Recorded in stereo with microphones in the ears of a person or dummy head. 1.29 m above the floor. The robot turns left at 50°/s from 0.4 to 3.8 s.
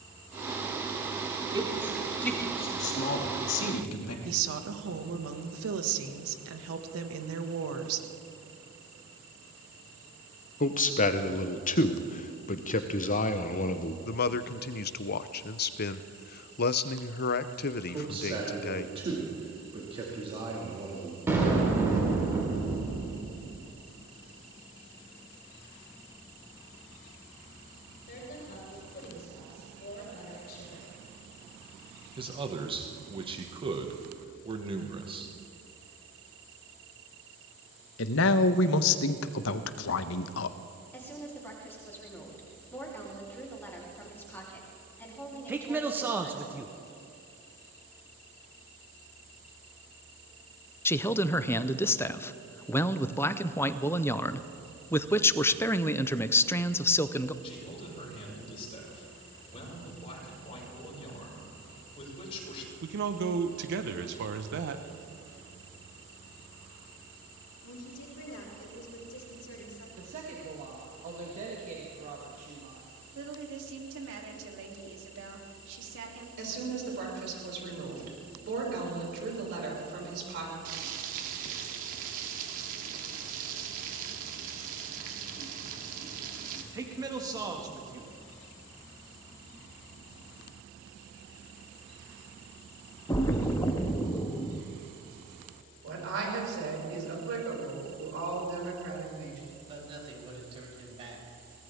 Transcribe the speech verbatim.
It was ridiculously small and seemingly He sought a magnificent. home among the Philistines and helped them in their wars. Hope spat it a little too, but kept his eye on one of the... The mother continues to watch and spin, lessening her activity from day to day. Too, but kept his eye on one of the... Serve them up with pudding sauce or buttered sugar. His others, which he could, were numerous. And now we must think about climbing up. As soon as the breakfast was removed, Lord Elmwood drew the letter from his pocket, and holding it Take middle saws with you. She held in her hand a distaff, wound with black and white woolen yarn, with which were sparingly intermixed strands of silk and gold. She held in her hand a distaff, wound with black and white woolen yarn, with which were... We can all go together as far as that. When he did bring out, it was with disconcerting suppleness. The second bullock, although dedicated to Robert Schumann. Little did this seem to matter to Lady Isabel. She sat in... As soon as the breakfast was removed, Lord Elmwood drew the letter from his pocket. Take middle saws with you. What I have said is applicable to all democratic nations. But nothing would have turned him back.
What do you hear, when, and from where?
1.5 s a man speaking: 25° right (ahead or behind), 2 m; by 4.2 s 90° left, 2 m
4.2 s a woman speaking: 75° right (ahead or behind), 1.6 m
10.6 s a man speaking: 45° left (ahead or behind), 0.9 m
14.1 s a man speaking: 55° left (ahead or behind), 0.6 m
17.9 s a man speaking: 25° right (ahead or behind), 2 m
21.3 s an explosion: 10° right (ahead or behind), 3.5 m
28.1 s a woman speaking: 50° left (ahead or behind), 5 m
32.2 s a man speaking: 25° right (ahead or behind), 1.5 m
38.0 s a man speaking: 75° left (ahead or behind), 0.9 m
40.9 s a woman speaking: 15° left (ahead or behind), 3 m
45.5 s a man speaking: 10° right (ahead or behind), 0.9 m
50.9 s a man speaking: 10° left (ahead or behind), 0.6 m
57.4 s a man speaking: 35° left (ahead or behind), 5.5 m
62.8 s a man speaking: 65° right (ahead or behind), 1.0 m
67.6 s a woman speaking: 80° left, 3.5 m
70.0 s a woman speaking: 40° right (ahead or behind), 1.8 m
73.2 s a woman speaking: 75° right (ahead or behind), 3 m
76.4 s a woman speaking: 60° right (ahead or behind), 6 m
80.7 s boiling: 45° right (ahead or behind), 2 m
86.7 s a man speaking: 20° right (ahead or behind), 1.8 m
93.1 s a splash: 20° left (ahead or behind), 1.0 m
95.8 s a man speaking: 85° right, 6 m
99.7 s a man speaking: 35° right (ahead or behind), 5.5 m